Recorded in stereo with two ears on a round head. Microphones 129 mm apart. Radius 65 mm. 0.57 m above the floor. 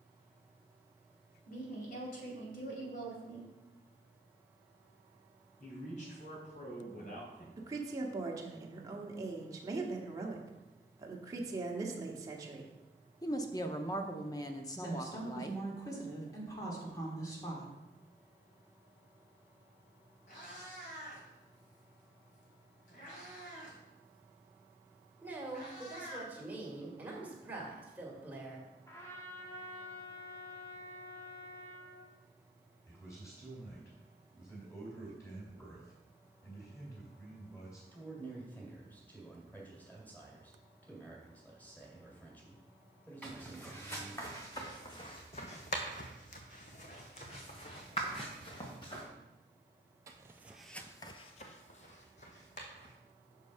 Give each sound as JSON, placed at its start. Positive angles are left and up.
{"t": 1.5, "sound": "a woman speaking", "side_deg": 60, "distance_m": 2.5}
{"t": 5.6, "sound": "a man speaking", "side_deg": 65, "distance_m": 3.5}
{"t": 7.6, "sound": "a woman speaking", "side_deg": -25, "distance_m": 1.1}
{"t": 13.2, "sound": "a woman speaking", "side_deg": 25, "distance_m": 0.6}
{"t": 14.8, "sound": "a woman speaking", "side_deg": 25, "distance_m": 1.8}
{"t": 20.3, "sound": "a cat meowing", "side_deg": 70, "distance_m": 2.0}
{"t": 25.2, "sound": "a woman speaking", "side_deg": -15, "distance_m": 1.9}
{"t": 28.9, "sound": "a trumpet", "side_deg": 20, "distance_m": 1.3}
{"t": 32.9, "sound": "a man speaking", "side_deg": 20, "distance_m": 3.0}
{"t": 37.9, "sound": "a man speaking", "side_deg": 10, "distance_m": 2.0}
{"t": 43.2, "sound": "footsteps", "side_deg": 10, "distance_m": 2.5}
{"t": 50.1, "sound": "footsteps", "side_deg": -25, "distance_m": 1.0}